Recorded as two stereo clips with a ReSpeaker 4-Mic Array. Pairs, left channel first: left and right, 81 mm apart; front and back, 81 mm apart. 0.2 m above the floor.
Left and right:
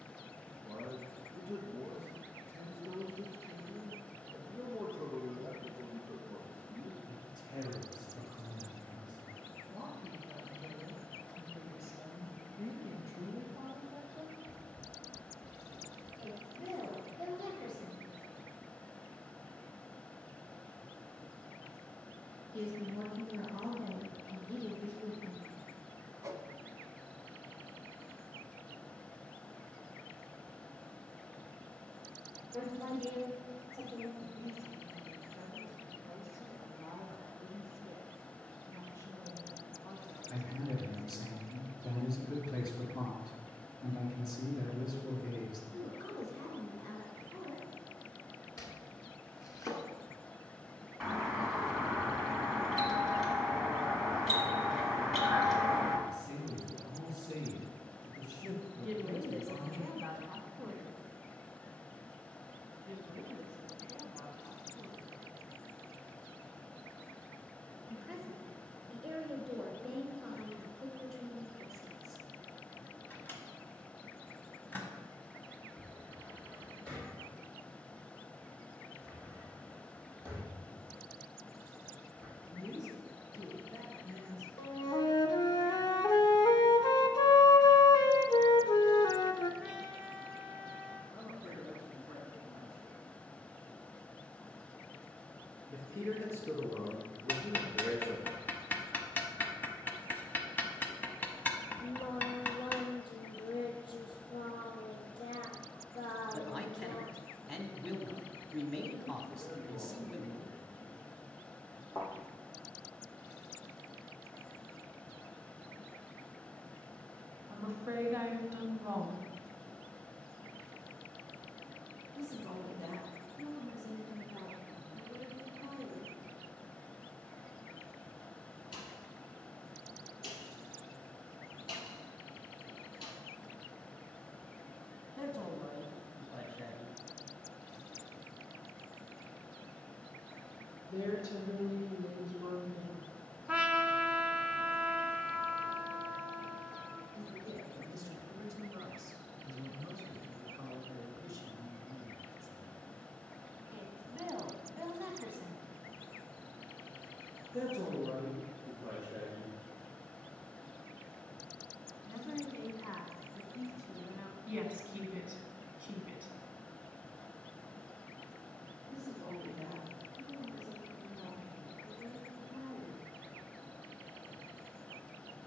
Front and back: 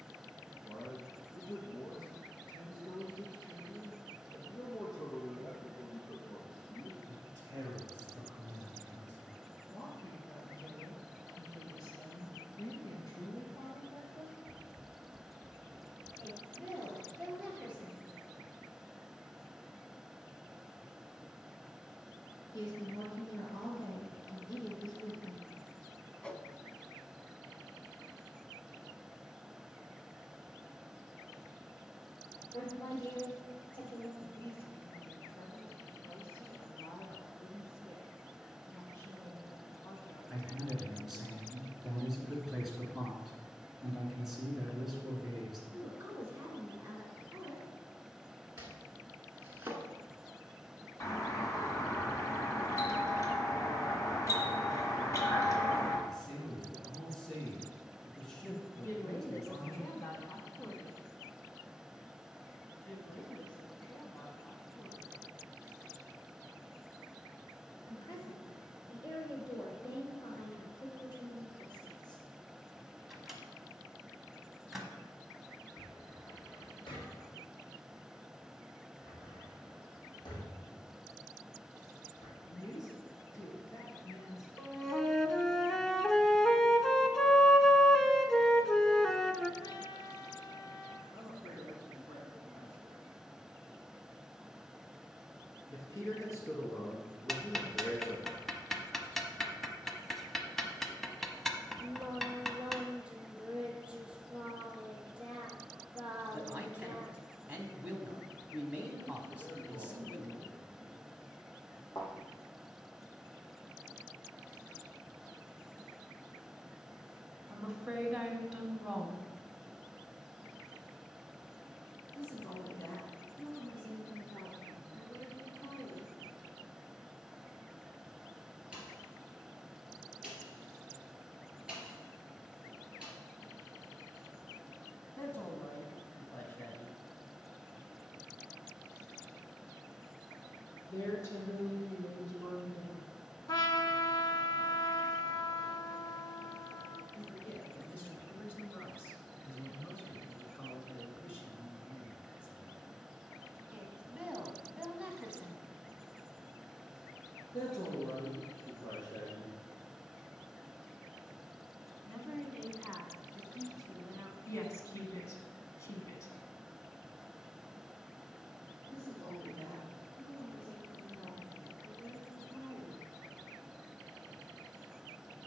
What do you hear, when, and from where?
0.6 s a man speaking: 30° left, 3 m
7.1 s a man speaking: 125° left, 3.5 m
9.7 s a woman speaking: 40° left, 3.5 m
14.5 s footsteps: 115° left, 2 m; by 16.1 s 40° left, 1.5 m
16.2 s a woman speaking: 105° left, 3.5 m
22.5 s a woman speaking: 25° left, 3 m
26.2 s a whoosh: 70° right, 0.6 m
32.5 s a woman speaking: 15° left, 3.5 m
34.2 s a woman speaking: 50° left, 1.7 m
40.3 s a man speaking: 95° left, 2.5 m
45.7 s a woman speaking: 125° left, 2.0 m
48.6 s chopping: 120° left, 1.3 m
51.0 s a doorbell: straight ahead, 1.9 m
56.1 s a man speaking: 80° left, 3 m
58.8 s a woman speaking: 10° left, 1.7 m
62.8 s a woman speaking: 55° left, 1.2 m
67.9 s a woman speaking: straight ahead, 2.5 m
73.1 s a microwave: 100° left, 1.1 m
75.8 s a cupboard door: 15° left, 2.5 m
82.4 s a woman speaking: 40° left, 2.5 m
84.6 s a flute: 85° left, 0.5 m
89.6 s a trumpet: 10° right, 1.2 m
91.1 s a man speaking: 65° left, 4 m
95.7 s a man speaking: 40° left, 2.0 m
97.3 s ticking: 80° left, 0.8 m
101.8 s singing: 100° left, 1.0 m
106.3 s a man speaking: 155° left, 1.0 m
109.3 s a man speaking: 55° left, 3.5 m
112.0 s a thud: 40° left, 4 m
117.5 s a woman speaking: 105° right, 1.0 m
122.2 s a woman speaking: 55° left, 2 m
128.7 s a pop: 100° left, 2.5 m
135.2 s a man speaking: 30° left, 1.1 m
140.9 s a woman speaking: 55° left, 3 m
143.5 s a trumpet: 20° right, 0.5 m
147.1 s a man speaking: 60° right, 1.8 m
153.7 s a woman speaking: 125° right, 1.1 m
157.5 s a man speaking: 30° left, 3.5 m
162.1 s a woman speaking: 100° left, 1.2 m
164.5 s a woman speaking: 25° right, 1.5 m
168.9 s a woman speaking: 110° left, 2.5 m